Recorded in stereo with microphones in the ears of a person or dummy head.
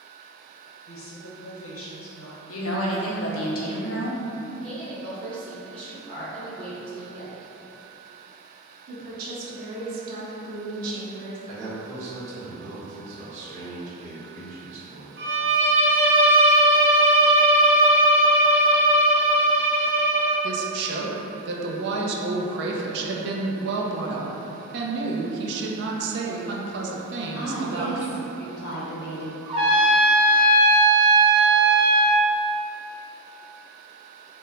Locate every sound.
0.9 s a woman speaking: 65° left (ahead or behind), 1.0 m
2.5 s a woman speaking: 75° left (ahead or behind), 0.8 m
4.6 s a woman speaking: 35° right (ahead or behind), 1.1 m
8.9 s a woman speaking: 55° right (ahead or behind), 1.1 m
11.5 s a man speaking: 40° right (ahead or behind), 1.3 m
15.2 s a violin: 55° right (ahead or behind), 1.0 m
20.4 s a woman speaking: 70° right (ahead or behind), 0.6 m
27.4 s a woman speaking: 60° left (ahead or behind), 0.8 m
29.5 s a trumpet: 35° right (ahead or behind), 0.5 m